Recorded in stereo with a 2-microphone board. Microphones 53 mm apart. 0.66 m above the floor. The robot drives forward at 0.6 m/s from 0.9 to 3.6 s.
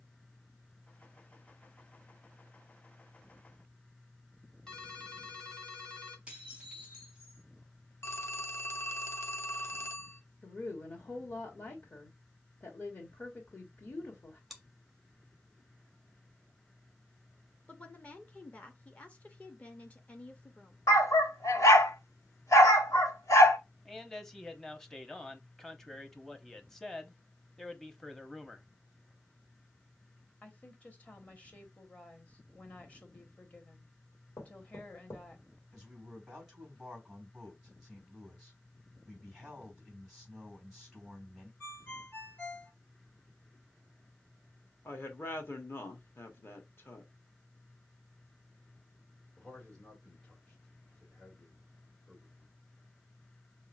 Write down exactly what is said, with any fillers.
Roo and a whole lot like her that live in perfectly beautiful. But when the man came back, he asked if he had been into any of the rooms. And as he had now stayed on, contrary to what he had said, there would be further rumor. I think just how my shape will rise when I shall be forgiven, till Hare and I... As we were about to embark on boats at Saint Louis, we beheld in the snow and storm many... I had rather not have that touch. The heart has not been touched, it had been hurt.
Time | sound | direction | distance
4.7 | a ringtone | 15° left (ahead or behind) | 2 m
6.3 | dishes clattering | 15° right (ahead or behind) | 3.5 m
8.0 | a phone ringing | 55° left (ahead or behind) | 0.6 m
10.4 | a woman speaking | 40° left (ahead or behind) | 1.4 m
14.5 | chewing | centre (ahead or behind) | 1.3 m
17.7 | a woman speaking | 25° left (ahead or behind) | 0.7 m
20.9 | a dog barking | 80° left | 1.1 m
23.9 | a man speaking | 5° left (ahead or behind) | 0.8 m
30.4 | a woman speaking | 25° left (ahead or behind) | 1.2 m
34.4 | knocking | 60° left (ahead or behind) | 1.7 m
35.7 | a man speaking | centre (ahead or behind) | 3.5 m
41.6 | a ringtone | 30° left (ahead or behind) | 1.3 m
44.9 | a woman speaking | 40° left (ahead or behind) | 1.3 m
49.4 | a man speaking | 15° left (ahead or behind) | 1.5 m